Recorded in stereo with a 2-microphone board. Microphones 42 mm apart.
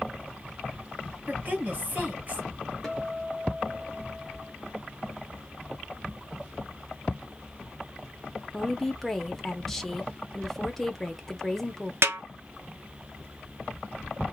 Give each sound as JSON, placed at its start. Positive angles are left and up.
{"t": 1.3, "sound": "a woman speaking", "side_deg": -40, "distance_m": 2.5}
{"t": 2.8, "sound": "a guitar", "side_deg": 5, "distance_m": 1.4}
{"t": 8.5, "sound": "a woman speaking", "side_deg": 5, "distance_m": 0.8}
{"t": 12.0, "sound": "a snare drum", "side_deg": -70, "distance_m": 1.3}